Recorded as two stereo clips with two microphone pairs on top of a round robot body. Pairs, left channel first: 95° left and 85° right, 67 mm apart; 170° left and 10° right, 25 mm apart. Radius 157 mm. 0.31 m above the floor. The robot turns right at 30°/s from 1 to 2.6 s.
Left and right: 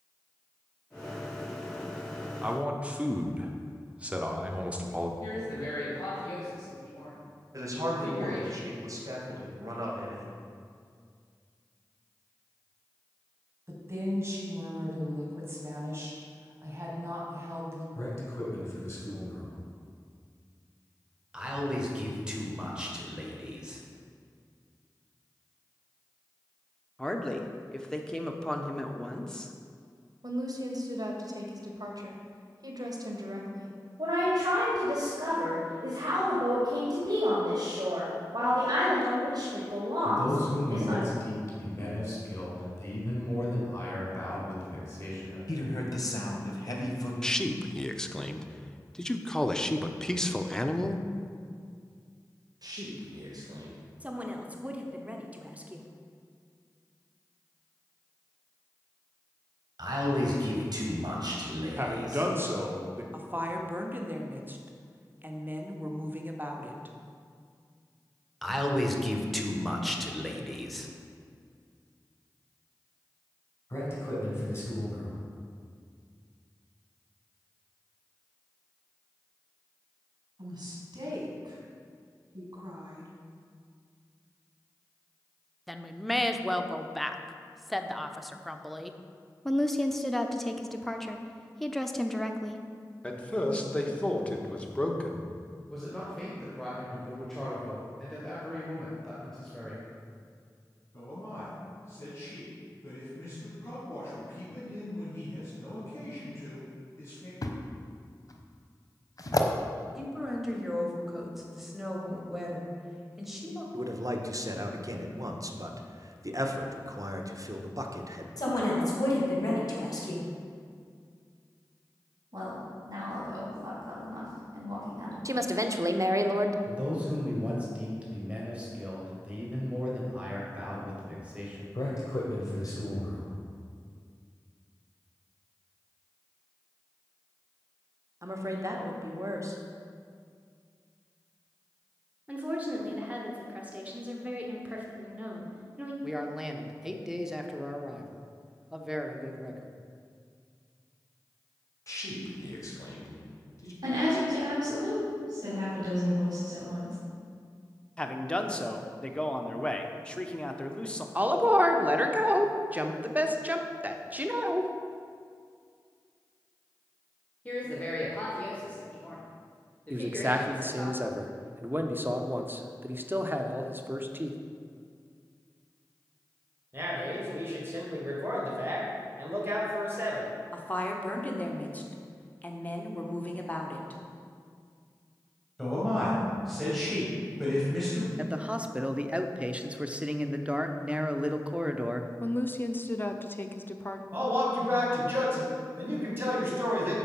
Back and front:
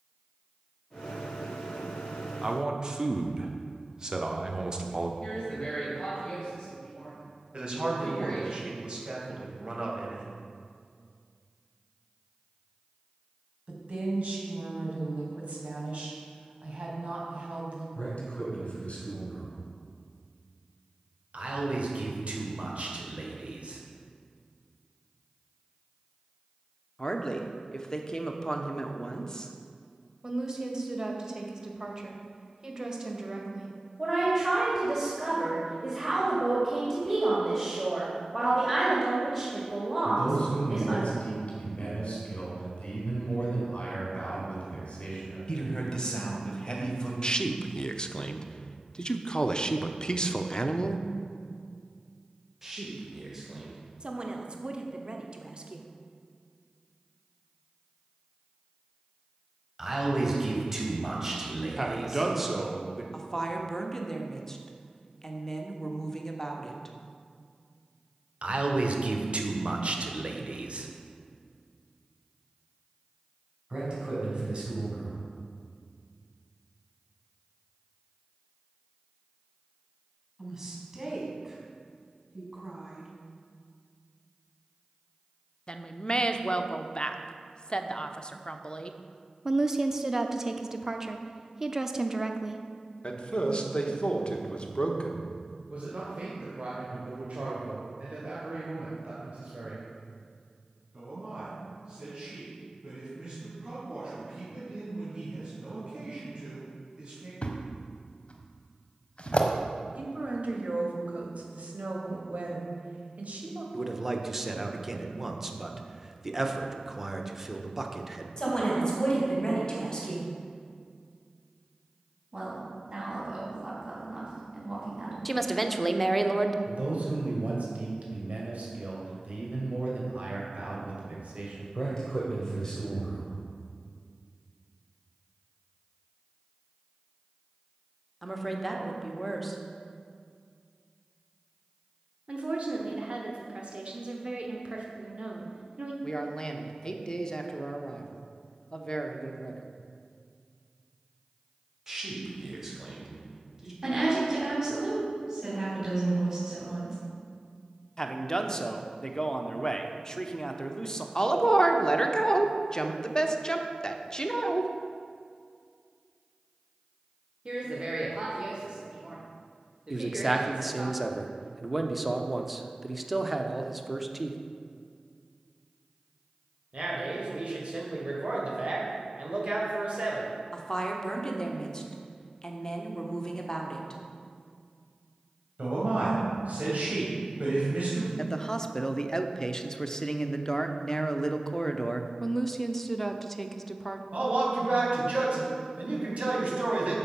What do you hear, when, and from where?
2.4 s a man speaking: 30° right, 1.1 m; by 5.1 s 20° right, 1.1 m
5.2 s a woman speaking: 115° left, 3.5 m
7.5 s a man speaking: 50° right, 3 m
13.7 s a woman speaking: 35° right, 2.5 m
17.9 s a man speaking: 135° left, 4.5 m
21.3 s a man speaking: 5° right, 2.5 m
27.0 s a woman speaking: 150° left, 1.1 m
30.2 s a woman speaking: 65° right, 1.9 m
34.0 s a woman speaking: 80° right, 2 m
40.0 s a man speaking: 135° left, 4.5 m
45.5 s a man speaking: 115° left, 2.5 m
47.2 s a man speaking: 160° left, 1.0 m
52.6 s a man speaking: 80° right, 1.7 m
54.0 s a woman speaking: 20° right, 1.4 m
59.8 s a man speaking: 75° right, 4 m
61.8 s a man speaking: 75° right, 1.6 m
63.1 s a woman speaking: 130° right, 1.6 m
68.4 s a man speaking: 10° left, 1.6 m
73.7 s a man speaking: 45° left, 4 m
80.4 s a woman speaking: 75° right, 4.5 m
85.7 s a woman speaking: 175° left, 0.9 m
89.5 s a woman speaking: 30° left, 1.0 m
93.0 s a man speaking: 150° left, 1.5 m
95.7 s a man speaking: 10° left, 2 m
100.9 s a man speaking: 45° left, 3.5 m
107.4 s a thud: 125° left, 1.2 m
110.0 s a woman speaking: straight ahead, 2 m
113.7 s a man speaking: 75° right, 1.4 m
118.4 s a woman speaking: 110° left, 3.5 m
122.3 s a woman speaking: 55° right, 4.5 m
125.2 s a woman speaking: 105° right, 1.0 m
126.7 s a man speaking: 15° right, 3 m
131.8 s a man speaking: 105° left, 1.8 m
138.2 s a woman speaking: 100° right, 1.8 m
142.3 s a woman speaking: 20° right, 1.4 m
146.0 s a man speaking: 175° right, 1.3 m
151.9 s a man speaking: 65° left, 3 m
153.8 s a woman speaking: 65° right, 3.5 m
158.0 s a man speaking: 140° left, 1.1 m
161.2 s a woman speaking: 145° right, 1.2 m
167.4 s a woman speaking: 35° left, 1.8 m
169.9 s a man speaking: 85° right, 1.1 m
176.7 s a man speaking: 30° right, 2.5 m
180.5 s a woman speaking: 130° left, 1.7 m
185.6 s a man speaking: 5° left, 2.5 m
188.2 s a man speaking: 150° right, 0.9 m
192.2 s a woman speaking: 100° left, 1.0 m
194.1 s a man speaking: 30° right, 3 m